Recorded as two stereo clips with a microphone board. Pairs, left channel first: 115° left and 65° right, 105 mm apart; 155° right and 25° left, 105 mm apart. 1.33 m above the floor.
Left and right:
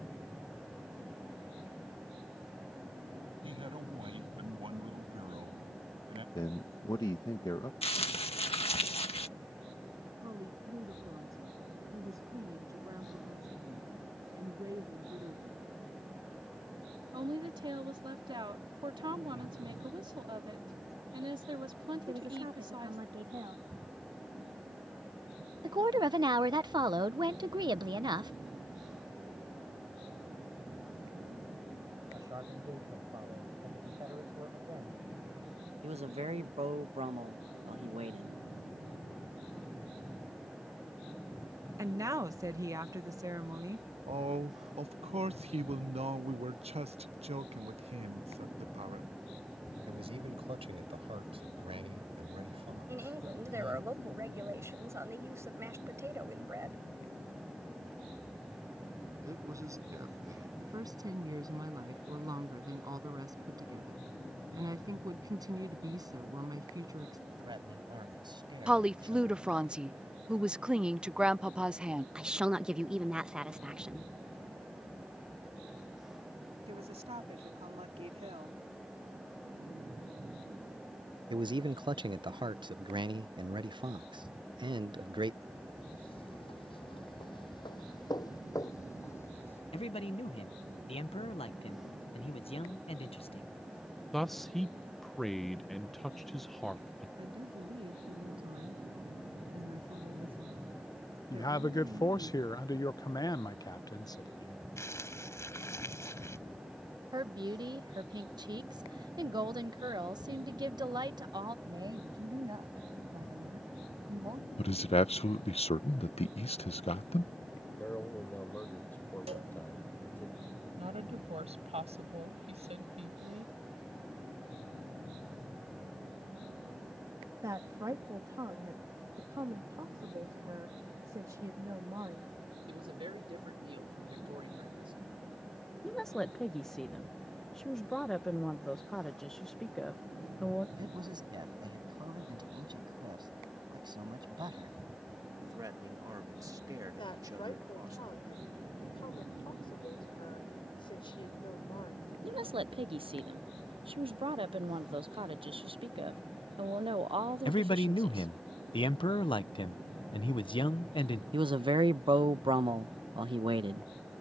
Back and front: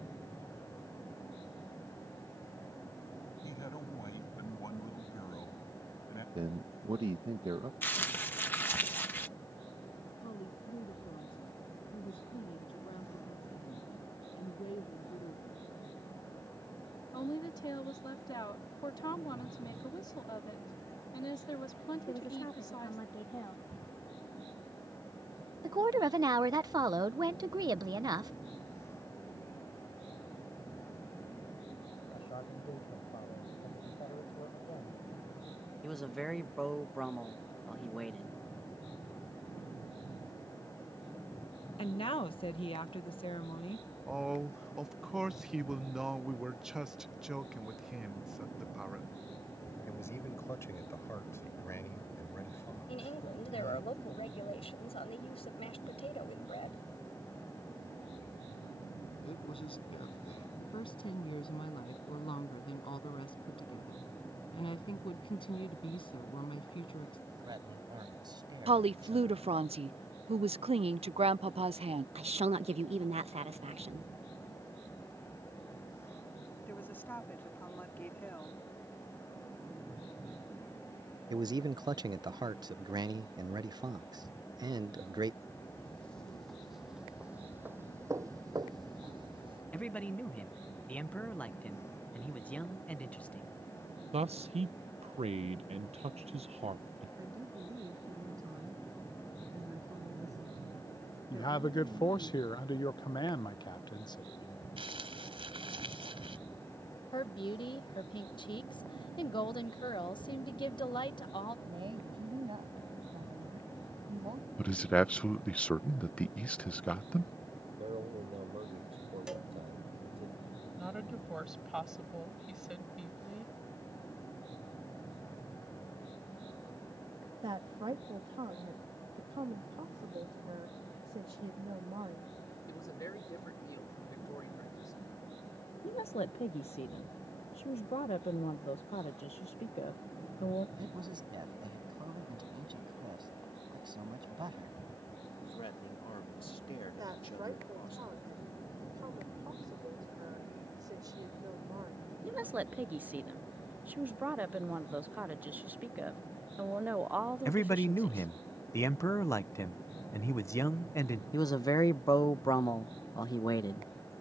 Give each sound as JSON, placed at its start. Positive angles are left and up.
{"t": 3.4, "sound": "a man speaking", "azimuth_deg": -100}
{"t": 6.3, "sound": "a man speaking", "azimuth_deg": 65}
{"t": 7.8, "sound": "crumpling", "azimuth_deg": 135}
{"t": 10.2, "sound": "a woman speaking", "azimuth_deg": -125}
{"t": 17.1, "sound": "a woman speaking", "azimuth_deg": -110}
{"t": 22.1, "sound": "a woman speaking", "azimuth_deg": -105}
{"t": 25.6, "sound": "a woman speaking", "azimuth_deg": -25}
{"t": 32.1, "sound": "a man speaking", "azimuth_deg": -125}
{"t": 35.8, "sound": "a man speaking", "azimuth_deg": -70}
{"t": 41.8, "sound": "a woman speaking", "azimuth_deg": -125}
{"t": 44.1, "sound": "a man speaking", "azimuth_deg": -60}
{"t": 49.9, "sound": "a man speaking", "azimuth_deg": -90}
{"t": 52.9, "sound": "a woman speaking", "azimuth_deg": -130}
{"t": 59.2, "sound": "a man speaking", "azimuth_deg": -125}
{"t": 60.6, "sound": "a woman speaking", "azimuth_deg": -120}
{"t": 67.3, "sound": "a man speaking", "azimuth_deg": -25}
{"t": 68.7, "sound": "a woman speaking", "azimuth_deg": 15}
{"t": 72.2, "sound": "a woman speaking", "azimuth_deg": 15}
{"t": 76.7, "sound": "a woman speaking", "azimuth_deg": -85}
{"t": 81.3, "sound": "a man speaking", "azimuth_deg": -25}
{"t": 85.5, "sound": "footsteps", "azimuth_deg": 135}
{"t": 89.7, "sound": "a man speaking", "azimuth_deg": 125}
{"t": 94.1, "sound": "a man speaking", "azimuth_deg": 25}
{"t": 97.2, "sound": "a woman speaking", "azimuth_deg": -35}
{"t": 101.3, "sound": "a man speaking", "azimuth_deg": 160}
{"t": 104.8, "sound": "crumpling", "azimuth_deg": 50}
{"t": 107.1, "sound": "a woman speaking", "azimuth_deg": -115}
{"t": 111.7, "sound": "a woman speaking", "azimuth_deg": -15}
{"t": 114.6, "sound": "a man speaking", "azimuth_deg": 125}
{"t": 117.8, "sound": "a man speaking", "azimuth_deg": 40}
{"t": 119.3, "sound": "a cowbell", "azimuth_deg": -60}
{"t": 120.8, "sound": "a woman speaking", "azimuth_deg": -60}
{"t": 127.4, "sound": "a woman speaking", "azimuth_deg": -10}
{"t": 132.7, "sound": "a man speaking", "azimuth_deg": -100}
{"t": 135.8, "sound": "a woman speaking", "azimuth_deg": -160}
{"t": 140.8, "sound": "a man speaking", "azimuth_deg": -20}
{"t": 145.4, "sound": "a man speaking", "azimuth_deg": -125}
{"t": 147.0, "sound": "a woman speaking", "azimuth_deg": 75}
{"t": 152.2, "sound": "a woman speaking", "azimuth_deg": -50}
{"t": 157.4, "sound": "a man speaking", "azimuth_deg": 145}
{"t": 161.3, "sound": "a man speaking", "azimuth_deg": -105}